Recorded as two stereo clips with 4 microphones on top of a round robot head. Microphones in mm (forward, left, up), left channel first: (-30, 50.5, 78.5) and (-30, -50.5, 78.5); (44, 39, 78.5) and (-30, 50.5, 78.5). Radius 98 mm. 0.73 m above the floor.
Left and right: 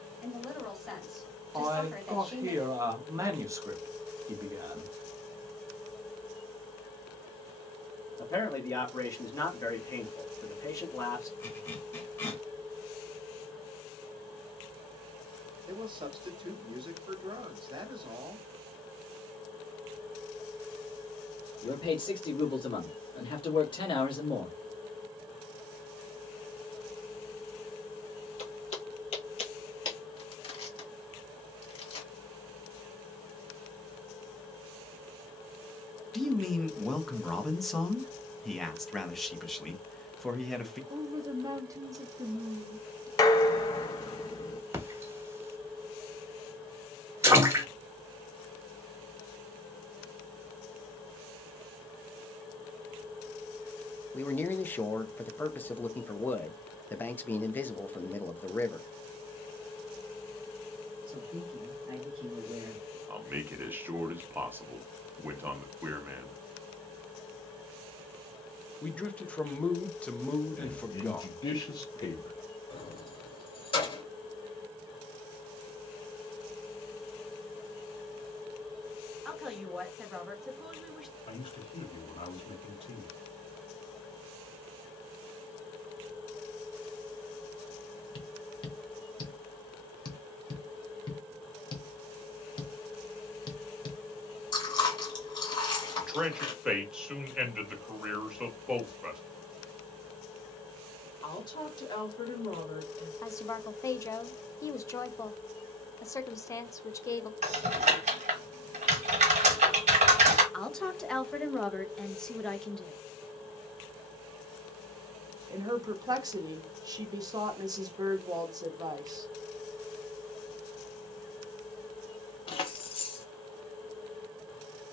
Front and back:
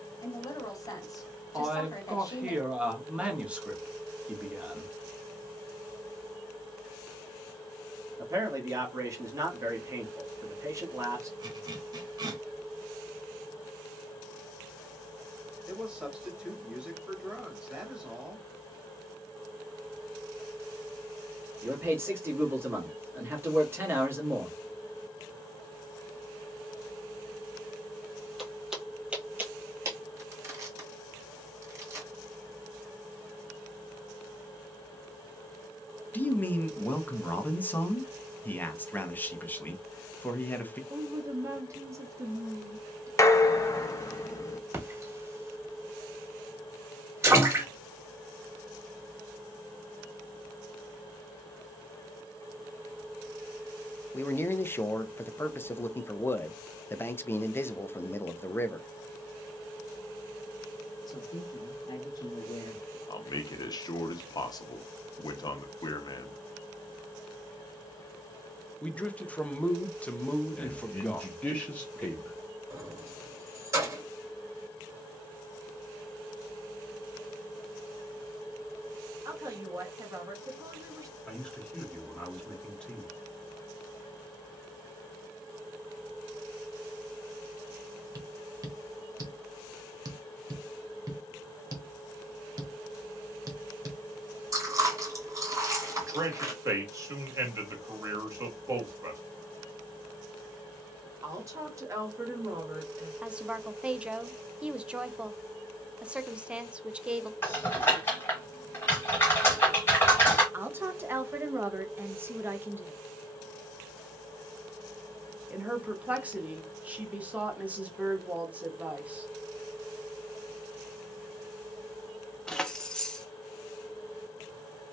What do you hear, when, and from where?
0.2 s a woman speaking: straight ahead, 1.5 m
1.5 s a man speaking: 125° right, 1.0 m
8.2 s a man speaking: 140° left, 1.2 m
11.4 s a zipper: 155° left, 1.3 m
15.7 s a man speaking: 115° right, 1.1 m
21.6 s a man speaking: 120° left, 1.7 m
28.4 s footsteps: 85° left, 1.6 m; by 30.0 s 135° left, 1.1 m
30.2 s crushing: 120° left, 1.8 m
36.1 s a man speaking: 5° left, 0.8 m
40.9 s a woman speaking: 140° right, 0.8 m
43.2 s dishes clattering: 40° left, 0.7 m
44.7 s a splash: 145° right, 1.2 m
54.1 s a man speaking: 30° left, 0.6 m
61.1 s a man speaking: 15° right, 1.1 m
63.1 s a man speaking: 20° right, 0.8 m
68.8 s a man speaking: 35° left, 0.7 m
70.6 s a man speaking: 60° left, 0.8 m
72.7 s keys jangling: 125° left, 2 m
79.2 s a woman speaking: 175° right, 1.1 m
81.3 s a man speaking: 70° left, 2 m
88.2 s tapping: 130° left, 0.9 m
94.5 s chewing: 130° left, 2 m
96.0 s a man speaking: 170° right, 1.2 m
101.2 s a woman speaking: 130° left, 1.7 m
103.2 s a woman speaking: 110° left, 0.5 m
107.4 s typing on a keyboard: 80° right, 0.8 m
110.5 s a woman speaking: 170° left, 0.7 m
115.5 s a woman speaking: 125° right, 0.9 m
122.5 s keys jangling: 70° left, 0.7 m